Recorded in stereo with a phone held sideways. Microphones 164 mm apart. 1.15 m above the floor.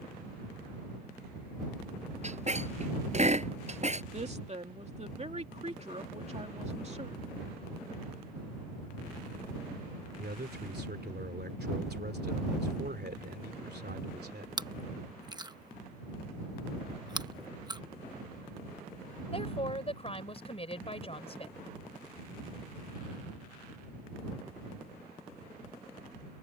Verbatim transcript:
This, then, was the very creature of which I wasn't certain. The other three circular electrodes rested on his forehead and either side of his head. Therefore, the crime was committed by John Smith.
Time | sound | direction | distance
2.2 | a squeak | 45° right (ahead or behind) | ?
4.1 | a woman speaking | 40° right (ahead or behind) | ?
10.2 | a man speaking | 90° right | ?
14.6 | chewing | 25° right (ahead or behind) | ?
19.3 | a woman speaking | 35° left (ahead or behind) | ?